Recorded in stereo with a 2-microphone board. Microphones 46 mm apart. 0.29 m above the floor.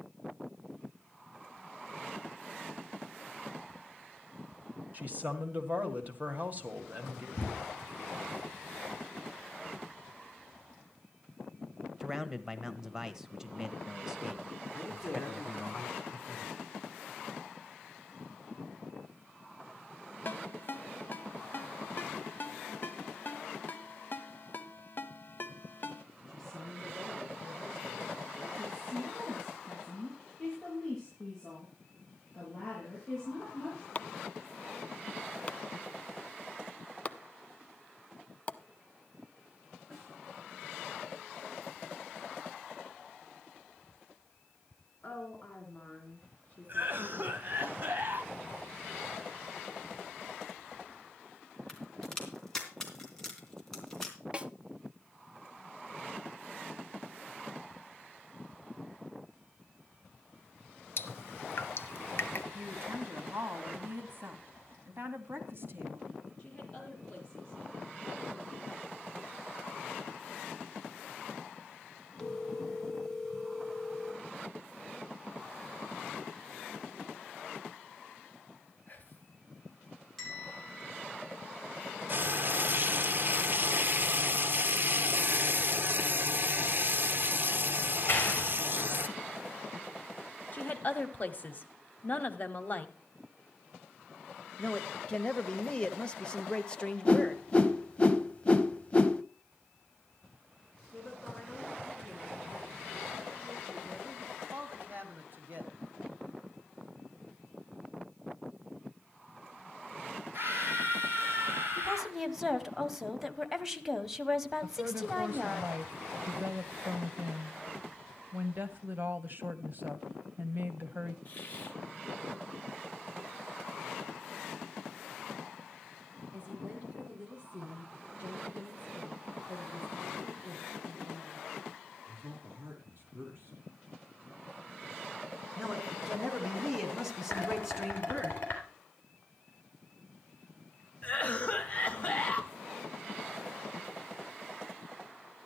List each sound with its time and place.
4.9 s a man speaking: 35° right (ahead or behind), 1.9 m
7.4 s a thud: 45° left (ahead or behind), 5 m
12.0 s a man speaking: 10° right (ahead or behind), 1.1 m
14.7 s a man speaking: 40° left (ahead or behind), 2.5 m
20.2 s a ringtone: 50° left (ahead or behind), 0.9 m
26.3 s a man speaking: 5° left (ahead or behind), 6.5 m
28.6 s a woman speaking: 10° left (ahead or behind), 6.5 m
34.0 s chopping: 30° left (ahead or behind), 0.7 m
39.9 s a snare drum: 5° left (ahead or behind), 9.5 m
45.0 s a woman speaking: 35° left (ahead or behind), 3.5 m
46.7 s a cough: 50° right (ahead or behind), 1.5 m
51.7 s a crack: 10° left (ahead or behind), 3 m
54.3 s a snare drum: 25° right (ahead or behind), 0.5 m
61.0 s dripping: 55° left (ahead or behind), 0.9 m
62.5 s a woman speaking: 50° right (ahead or behind), 2.5 m
66.4 s a woman speaking: 25° left (ahead or behind), 8 m
72.2 s a phone ringing: 15° left (ahead or behind), 2 m
78.9 s whispering: 45° left (ahead or behind), 2.0 m
80.2 s a bell: 5° left (ahead or behind), 8 m
82.1 s frying: 50° right (ahead or behind), 1.2 m
88.1 s a clap: 45° left (ahead or behind), 4 m
90.5 s a woman speaking: 40° left (ahead or behind), 1.3 m
94.6 s a man speaking: 25° left (ahead or behind), 1.1 m
97.0 s a whoosh: 30° left (ahead or behind), 0.9 m
100.9 s a woman speaking: 25° left (ahead or behind), 5 m
104.4 s a man speaking: 45° right (ahead or behind), 1.9 m
110.3 s a scream: 50° right (ahead or behind), 6.5 m
111.8 s a woman speaking: 5° right (ahead or behind), 1.4 m
114.6 s a woman speaking: 45° right (ahead or behind), 1.2 m
121.2 s a hiss: 35° left (ahead or behind), 2.5 m
126.3 s a woman speaking: 30° right (ahead or behind), 5.5 m
132.1 s a man speaking: 50° right (ahead or behind), 5.5 m
135.6 s a man speaking: 10° right (ahead or behind), 3.5 m
137.3 s dishes clattering: 40° left (ahead or behind), 3.5 m
141.0 s a cough: 35° left (ahead or behind), 1.4 m